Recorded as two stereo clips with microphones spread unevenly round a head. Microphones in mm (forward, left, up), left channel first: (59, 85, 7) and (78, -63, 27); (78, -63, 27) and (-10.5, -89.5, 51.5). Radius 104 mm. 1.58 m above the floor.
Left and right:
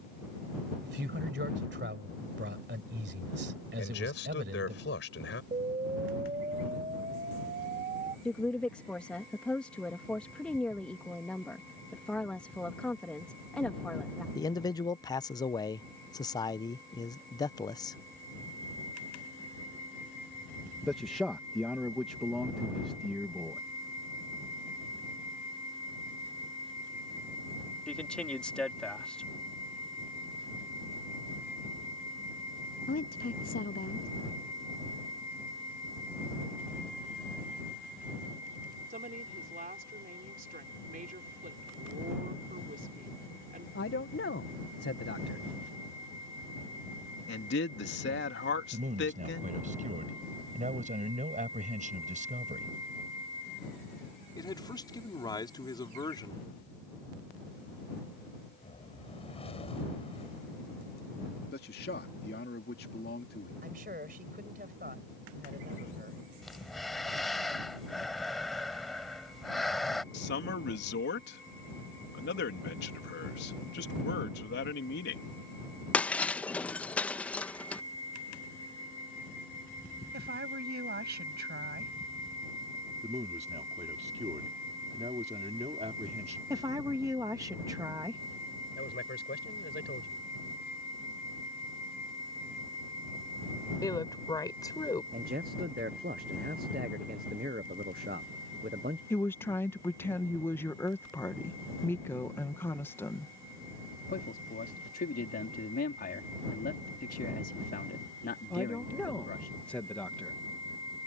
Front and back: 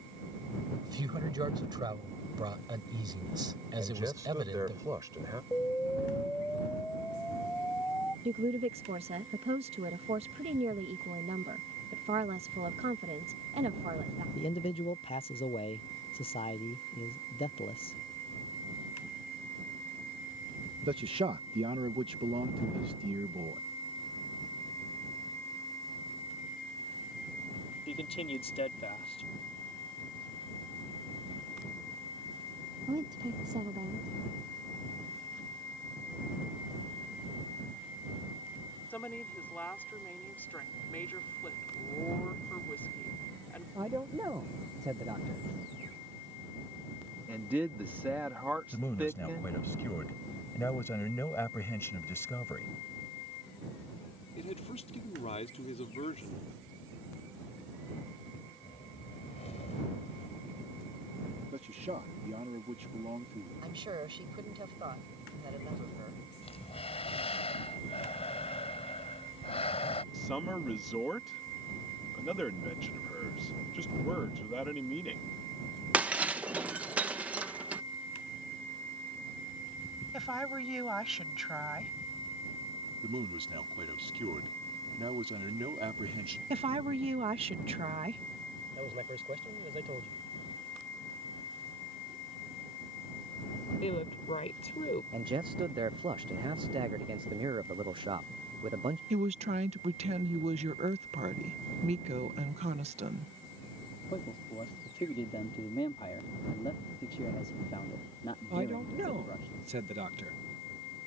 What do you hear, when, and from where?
0.8 s a man speaking: 125° right
3.8 s a man speaking: 125° left
5.5 s an explosion: 65° right
8.2 s a woman speaking: 175° right
14.3 s a man speaking: 35° left
20.9 s a man speaking: 170° right
27.9 s a man speaking: 10° left
32.9 s a woman speaking: 130° left
38.9 s a woman speaking: 55° right
43.8 s a man speaking: 125° left
47.3 s a man speaking: 120° left
48.7 s a man speaking: 50° right
54.4 s a man speaking: 35° left
58.6 s a whoosh: 45° left
61.5 s a man speaking: 145° left
63.6 s a man speaking: 135° right
66.4 s breathing: 5° left
70.1 s a man speaking: 105° left
75.9 s breaking glass: 175° right
80.1 s a woman speaking: 80° right
83.0 s a man speaking: 145° right
86.5 s a woman speaking: 160° right
88.8 s a man speaking: 145° left
93.8 s a woman speaking: 30° left
95.1 s a man speaking: 135° right
99.1 s a woman speaking: straight behind
104.1 s a man speaking: 80° left
108.5 s a man speaking: straight behind